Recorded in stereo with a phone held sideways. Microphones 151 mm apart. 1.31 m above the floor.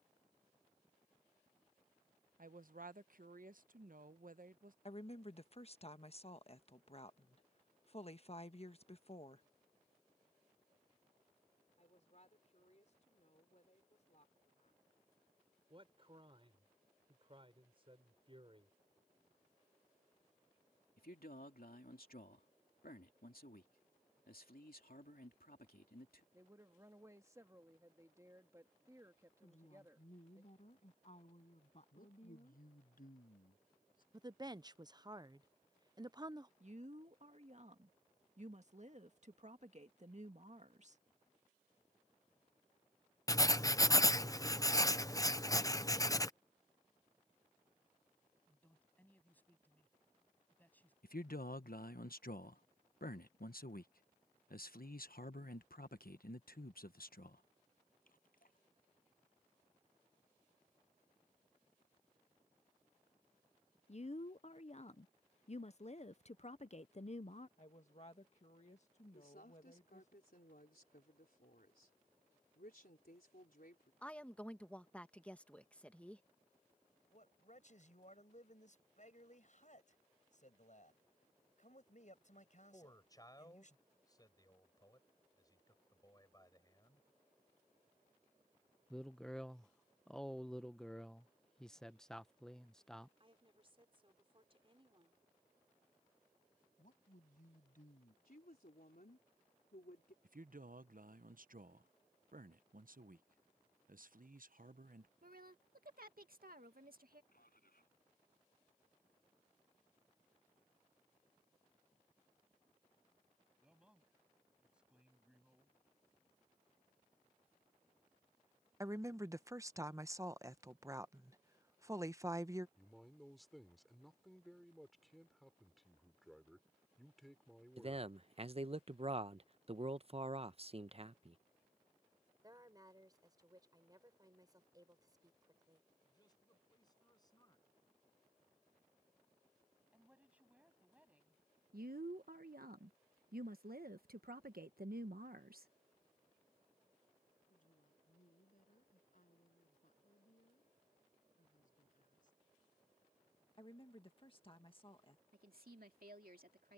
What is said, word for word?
I was rather curious to know whether it was... I remembered the first time I saw Ethel Broughton, fully five years before. I was rather curious to know whether it was locked or not. What crime? He cried in sudden fury. If your dog lie on straw, burn it once a week, as fleas harbor and propagate in the tube. They would have run away severally had they dared, but fear kept them together. Me better if I were your butler, what would you do? But the bench was hard, and upon the... You are young. You must live to propagate the new Mars. Don't any of you speak to me. If your dog lie on straw, burn it once a week, as fleas harbor and propagate in the tubes of the straw. You are young. You must live to propagate the new Mars. I was rather curious to know the whether... The softest carpets and rugs covered the floors. Rich and tasteful drapery. I am going to walk back to Guestwick, said he. What wretches you are to live in this beggarly hut, said the lad. Come with me up to my castle. Poor child, should... said the old poet, as he took the boy by the hand. Little girl, oh little girl, he said softly and stopped. I have never said so before to anyone. What would you do? She was a woman who would get... If your dog lie on straw, burn it once a week, as fleas harbor and... Marilla, look at that big star over Mister Hick. The monk, exclaimed Grimaud. I remembered the first time I saw Ethel Broughton, fully five years... You mind those things, and nothing very much can't happen to you, Hoopdriver. You take my word. To them, as they looked abroad, the world far off seemed happy. There are matters as to which I never find myself able to speak quickly. Just the place for a snark. And what did you wear at the wedding? You are young. You must live to propagate the new Mars. Would you like me better if I were your butler here? I remembered the first time I saw Ethel. I can see my failures at the crisis.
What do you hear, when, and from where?
2.4 s a woman speaking: 70° right (ahead or behind)
4.8 s a woman speaking: 45° left (ahead or behind)
11.8 s a woman speaking: 50° left (ahead or behind)
15.7 s a man speaking: 35° right (ahead or behind)
21.0 s a man speaking: 80° left
26.3 s a woman speaking: 20° right (ahead or behind)
29.4 s a woman speaking: 50° left (ahead or behind)
31.9 s a man speaking: 70° left (ahead or behind)
34.1 s a woman speaking: 25° right (ahead or behind)
36.6 s a woman speaking: 50° right (ahead or behind)
43.3 s writing: 25° left (ahead or behind)
48.5 s a man speaking: 10° left (ahead or behind)
51.0 s a man speaking: 80° left
58.0 s dripping: 70° left (ahead or behind)
63.9 s a woman speaking: 50° left (ahead or behind)
67.6 s a woman speaking: 50° left (ahead or behind)
69.1 s a woman speaking: 80° left
74.0 s a woman speaking: 10° left (ahead or behind)
77.1 s a man speaking: 55° left (ahead or behind)
82.7 s a man speaking: 25° left (ahead or behind)
88.9 s a man speaking: 5° left (ahead or behind)
93.2 s a woman speaking: 40° right (ahead or behind)
96.8 s a man speaking: 60° left (ahead or behind)
98.2 s a woman speaking: 75° left (ahead or behind)
100.2 s a man speaking: 70° right (ahead or behind)
105.2 s a woman speaking: 75° right (ahead or behind)
107.3 s a man speaking: 80° left
113.6 s a man speaking: 5° right (ahead or behind)
118.8 s a woman speaking: 20° right (ahead or behind)
122.8 s a man speaking: centre (ahead or behind)
127.8 s a man speaking: 40° right (ahead or behind)
132.4 s a woman speaking: 25° right (ahead or behind)
136.0 s a man speaking: 25° left (ahead or behind)
139.9 s a woman speaking: 10° right (ahead or behind)
141.7 s a woman speaking: 85° right
147.5 s a woman speaking: 60° left (ahead or behind)
153.6 s a woman speaking: 35° left (ahead or behind)
155.3 s a woman speaking: 80° right